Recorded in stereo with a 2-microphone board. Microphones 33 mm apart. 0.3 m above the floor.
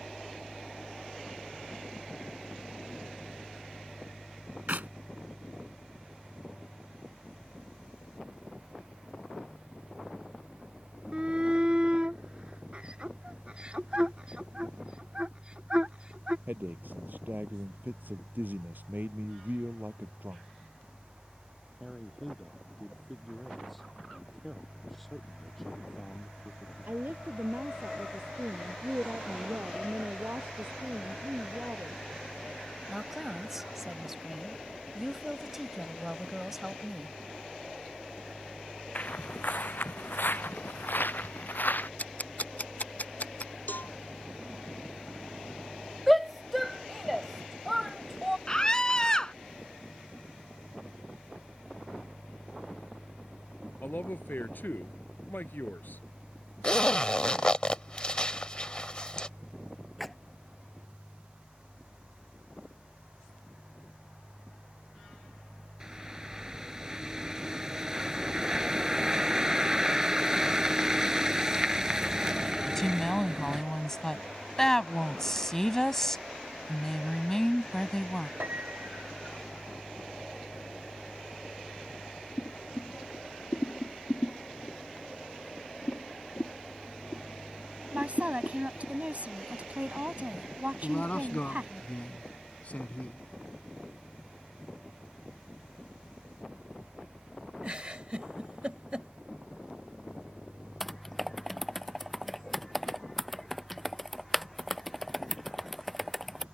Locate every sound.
4.7 s a clap: 65° right (ahead or behind)
11.1 s a shout: 30° right (ahead or behind)
16.5 s a man speaking: 70° right (ahead or behind)
21.8 s a man speaking: 5° left (ahead or behind)
26.9 s a woman speaking: 70° right (ahead or behind)
32.9 s a woman speaking: 10° right (ahead or behind)
39.0 s footsteps: 50° left (ahead or behind); by 41.9 s 70° left (ahead or behind)
42.0 s ticking: 55° left (ahead or behind)
43.7 s a cowbell: 70° left (ahead or behind)
46.1 s a shout: centre (ahead or behind)
48.5 s a scream: 25° left (ahead or behind)
53.8 s a man speaking: 75° left (ahead or behind)
56.6 s a zipper: 30° left (ahead or behind)
60.0 s a splash: centre (ahead or behind)
65.8 s a bird: 20° right (ahead or behind)
72.6 s a woman speaking: 15° left (ahead or behind)
78.4 s a piano: 70° right (ahead or behind)
82.4 s boiling: 50° left (ahead or behind)
87.9 s a woman speaking: 50° right (ahead or behind)
90.8 s a man speaking: 50° left (ahead or behind)
97.6 s a giggle: 35° right (ahead or behind)
100.8 s typing on a keyboard: 5° left (ahead or behind)